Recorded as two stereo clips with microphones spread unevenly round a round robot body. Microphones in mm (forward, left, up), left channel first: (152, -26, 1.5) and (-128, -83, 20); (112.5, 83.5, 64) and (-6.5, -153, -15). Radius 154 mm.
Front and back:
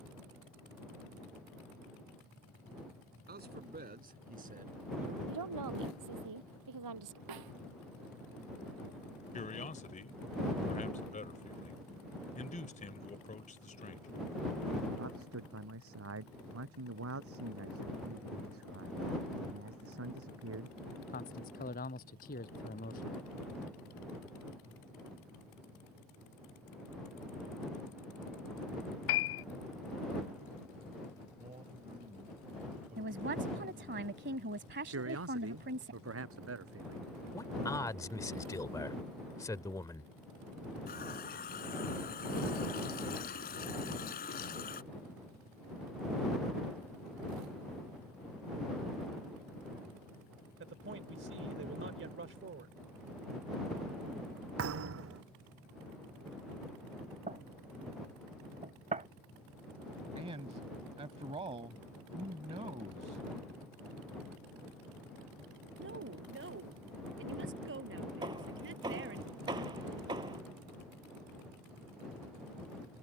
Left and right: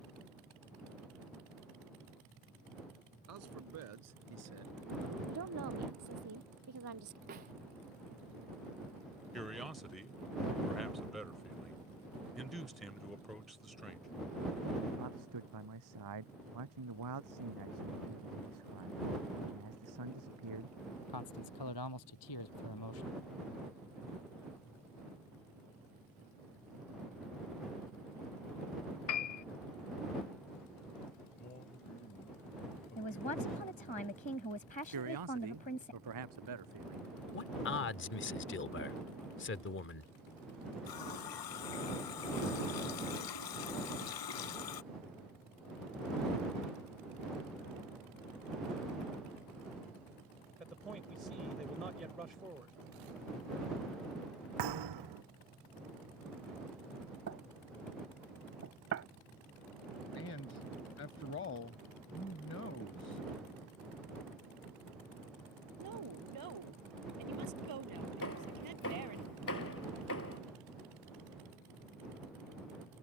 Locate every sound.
3.3 s a man speaking: 115° right; by 5.2 s 105° right
5.3 s a woman speaking: 155° right
7.3 s a snare drum: straight behind
9.3 s a man speaking: 40° right
15.0 s a man speaking: 130° right
21.1 s a man speaking: 75° left
29.1 s a piano: 25° left
31.4 s a man speaking: 125° left
33.0 s a man speaking: 135° left
34.9 s a man speaking: 125° right
37.3 s a man speaking: 70° left
40.9 s a running tap: 75° left
50.6 s a man speaking: straight behind
54.6 s a thud: 130° right
57.3 s knocking: 105° right
60.1 s a man speaking: 120° left
65.8 s a woman speaking: 120° right
68.2 s hammering: 115° left